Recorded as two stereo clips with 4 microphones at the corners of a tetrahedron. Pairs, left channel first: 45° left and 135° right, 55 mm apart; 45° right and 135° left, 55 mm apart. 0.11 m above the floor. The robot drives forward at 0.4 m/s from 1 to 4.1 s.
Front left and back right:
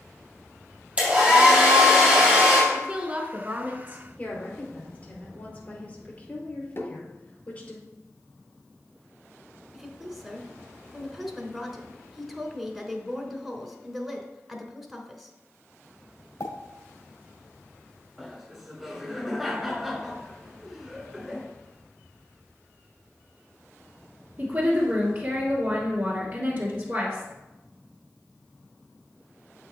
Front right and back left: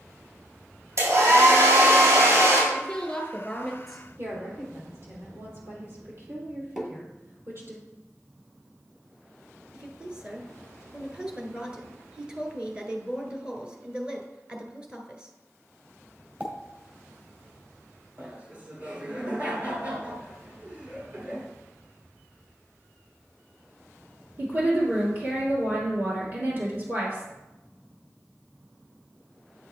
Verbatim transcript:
Peel off the varmints. Here I recognized him at once by his peculiar figure, which did... If you please, sir, when the postman brought it, he told me that they bored the holes in the lid at the post office. He quitted the room, carrying the wine and water, and entered his wife's.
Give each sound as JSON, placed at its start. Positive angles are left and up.
{"t": 1.0, "sound": "a hair dryer", "azimuth_deg": 155, "distance_m": 3.5}
{"t": 2.7, "sound": "a woman speaking", "azimuth_deg": -90, "distance_m": 1.2}
{"t": 4.2, "sound": "a woman speaking", "azimuth_deg": 105, "distance_m": 2.5}
{"t": 6.8, "sound": "tapping", "azimuth_deg": 55, "distance_m": 1.1}
{"t": 9.7, "sound": "a woman speaking", "azimuth_deg": 155, "distance_m": 1.0}
{"t": 16.4, "sound": "a pop", "azimuth_deg": 75, "distance_m": 2.5}
{"t": 18.2, "sound": "laughter", "azimuth_deg": 145, "distance_m": 1.6}
{"t": 24.4, "sound": "a woman speaking", "azimuth_deg": 170, "distance_m": 2.5}